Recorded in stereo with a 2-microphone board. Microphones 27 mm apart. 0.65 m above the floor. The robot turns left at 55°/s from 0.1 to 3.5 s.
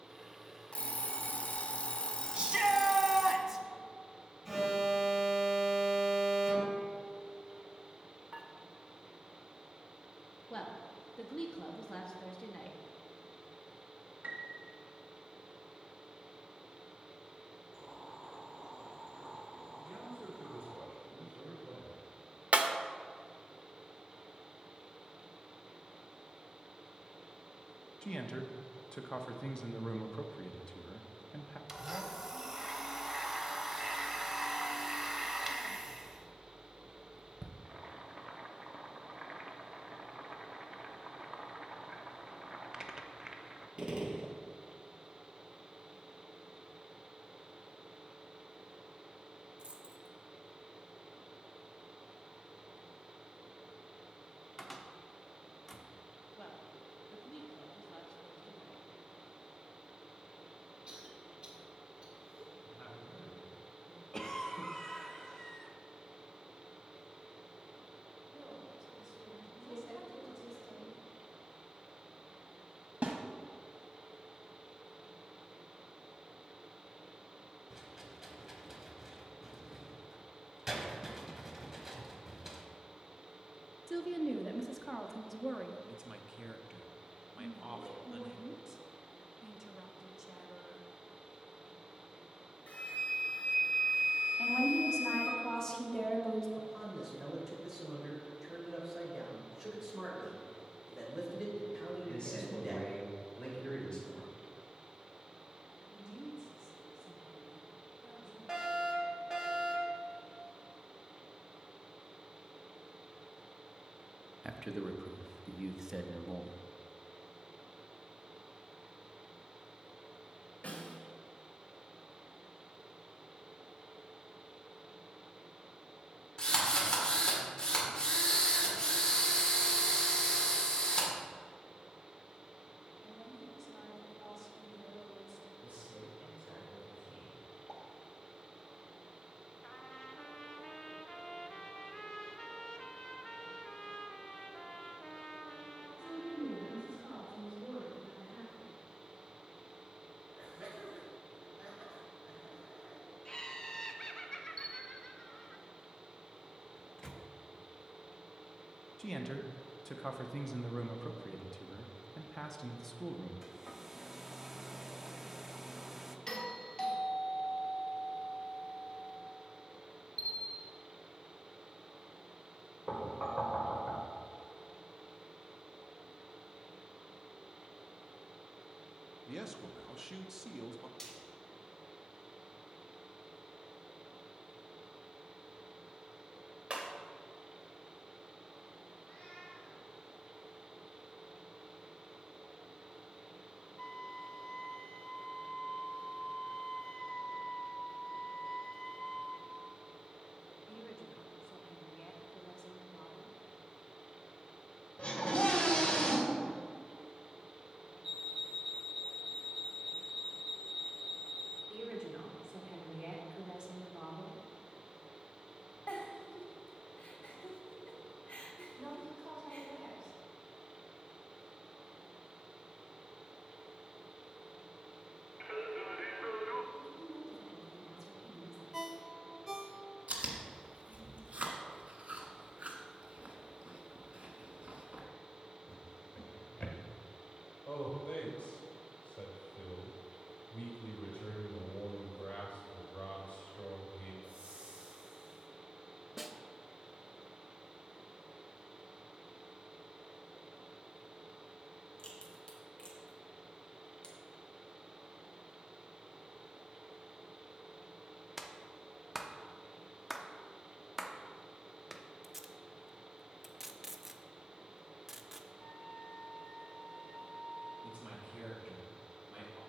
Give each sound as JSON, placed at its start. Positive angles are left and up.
{"t": 0.7, "sound": "an alarm clock", "azimuth_deg": 125, "distance_m": 0.6}
{"t": 2.4, "sound": "a shout", "azimuth_deg": -90, "distance_m": 0.8}
{"t": 4.5, "sound": "an alarm", "side_deg": -15, "distance_m": 1.4}
{"t": 8.3, "sound": "dishes clattering", "side_deg": -35, "distance_m": 0.8}
{"t": 10.5, "sound": "a woman speaking", "side_deg": 30, "distance_m": 0.7}
{"t": 14.2, "sound": "a piano", "side_deg": -75, "distance_m": 1.2}
{"t": 17.7, "sound": "boiling", "side_deg": -35, "distance_m": 2.5}
{"t": 19.8, "sound": "a man speaking", "side_deg": -70, "distance_m": 1.8}
{"t": 22.5, "sound": "breaking glass", "side_deg": -65, "distance_m": 0.6}
{"t": 28.0, "sound": "a man speaking", "side_deg": 30, "distance_m": 0.6}
{"t": 31.7, "sound": "a blender", "side_deg": -15, "distance_m": 0.8}
{"t": 37.6, "sound": "boiling", "side_deg": -30, "distance_m": 0.7}
{"t": 43.8, "sound": "a gunshot", "side_deg": -45, "distance_m": 0.9}
{"t": 49.6, "sound": "a dropped coin", "side_deg": -45, "distance_m": 0.7}
{"t": 54.6, "sound": "a cupboard door", "side_deg": 5, "distance_m": 0.8}
{"t": 56.4, "sound": "a woman speaking", "side_deg": 35, "distance_m": 0.9}
{"t": 60.9, "sound": "a cough", "side_deg": -40, "distance_m": 1.1}
{"t": 62.6, "sound": "a man speaking", "side_deg": 75, "distance_m": 2.5}
{"t": 64.1, "sound": "a cough", "side_deg": 20, "distance_m": 0.9}
{"t": 68.3, "sound": "a woman speaking", "side_deg": -25, "distance_m": 2.0}
{"t": 69.6, "sound": "a woman speaking", "side_deg": 5, "distance_m": 3.0}
{"t": 73.0, "sound": "a snare drum", "side_deg": -70, "distance_m": 1.0}
{"t": 77.7, "sound": "a rattle", "side_deg": -10, "distance_m": 1.2}
{"t": 83.9, "sound": "a woman speaking", "side_deg": 0, "distance_m": 0.7}
{"t": 85.9, "sound": "a man speaking", "side_deg": -30, "distance_m": 0.6}
{"t": 87.4, "sound": "a woman speaking", "side_deg": -25, "distance_m": 0.8}
{"t": 92.7, "sound": "a flute", "side_deg": 85, "distance_m": 2.0}
{"t": 94.4, "sound": "a woman speaking", "side_deg": 20, "distance_m": 1.5}
{"t": 96.6, "sound": "a man speaking", "side_deg": -15, "distance_m": 2.5}
{"t": 102.0, "sound": "a man speaking", "side_deg": 40, "distance_m": 2.5}
{"t": 105.9, "sound": "a woman speaking", "side_deg": -30, "distance_m": 3.5}
{"t": 108.5, "sound": "a fire alarm", "side_deg": -30, "distance_m": 2.0}
{"t": 114.4, "sound": "a man speaking", "side_deg": -25, "distance_m": 0.6}
{"t": 120.6, "sound": "a snare drum", "side_deg": 85, "distance_m": 1.6}
{"t": 126.4, "sound": "a drill", "side_deg": 30, "distance_m": 2.0}
{"t": 133.0, "sound": "a woman speaking", "side_deg": 0, "distance_m": 1.6}
{"t": 135.6, "sound": "a man speaking", "side_deg": -80, "distance_m": 3.0}
{"t": 137.7, "sound": "a pop", "side_deg": 20, "distance_m": 0.9}
{"t": 139.6, "sound": "a trumpet", "side_deg": 30, "distance_m": 0.6}
{"t": 146.0, "sound": "a woman speaking", "side_deg": -55, "distance_m": 2.5}
{"t": 150.3, "sound": "laughter", "side_deg": -40, "distance_m": 3.5}
{"t": 153.2, "sound": "laughter", "side_deg": 25, "distance_m": 1.0}
{"t": 154.6, "sound": "a bell", "side_deg": 35, "distance_m": 0.6}
{"t": 156.8, "sound": "a microwave", "side_deg": 20, "distance_m": 0.7}
{"t": 159.0, "sound": "a man speaking", "side_deg": 10, "distance_m": 0.6}
{"t": 163.4, "sound": "a hair dryer", "side_deg": -15, "distance_m": 0.5}
{"t": 166.3, "sound": "a doorbell", "side_deg": 25, "distance_m": 1.6}
{"t": 170.2, "sound": "a bell", "side_deg": 60, "distance_m": 0.8}
{"t": 172.9, "sound": "knocking", "side_deg": -20, "distance_m": 1.7}
{"t": 179.3, "sound": "a man speaking", "side_deg": -20, "distance_m": 0.6}
{"t": 181.0, "sound": "frying", "side_deg": 15, "distance_m": 1.7}
{"t": 186.7, "sound": "breaking glass", "side_deg": -50, "distance_m": 1.2}
{"t": 189.0, "sound": "a cat meowing", "side_deg": 55, "distance_m": 3.0}
{"t": 193.8, "sound": "a flute", "side_deg": 45, "distance_m": 0.6}
{"t": 200.7, "sound": "a woman speaking", "side_deg": 35, "distance_m": 0.9}
{"t": 205.0, "sound": "a scream", "side_deg": 50, "distance_m": 3.0}
{"t": 208.0, "sound": "a fire alarm", "side_deg": -20, "distance_m": 1.7}
{"t": 211.7, "sound": "a woman speaking", "side_deg": -40, "distance_m": 1.8}
{"t": 215.9, "sound": "a giggle", "side_deg": 70, "distance_m": 1.1}
{"t": 218.8, "sound": "a woman speaking", "side_deg": -40, "distance_m": 3.0}
{"t": 225.4, "sound": "singing", "side_deg": -10, "distance_m": 0.8}
{"t": 226.7, "sound": "a woman speaking", "side_deg": -20, "distance_m": 3.0}
{"t": 228.7, "sound": "a ringtone", "side_deg": -20, "distance_m": 0.8}
{"t": 230.1, "sound": "chewing", "side_deg": -70, "distance_m": 1.2}
{"t": 235.7, "sound": "a drawer", "side_deg": 60, "distance_m": 1.1}
{"t": 237.7, "sound": "a man speaking", "side_deg": 65, "distance_m": 3.0}
{"t": 244.2, "sound": "a whoosh", "side_deg": -75, "distance_m": 2.5}
{"t": 246.2, "sound": "a snare drum", "side_deg": -5, "distance_m": 0.5}
{"t": 252.0, "sound": "a crack", "side_deg": 40, "distance_m": 1.7}
{"t": 258.4, "sound": "a clap", "side_deg": -5, "distance_m": 0.7}
{"t": 262.2, "sound": "tape being pulled", "side_deg": -10, "distance_m": 0.5}
{"t": 265.6, "sound": "a flute", "side_deg": 75, "distance_m": 2.0}
{"t": 267.8, "sound": "a man speaking", "side_deg": -70, "distance_m": 3.5}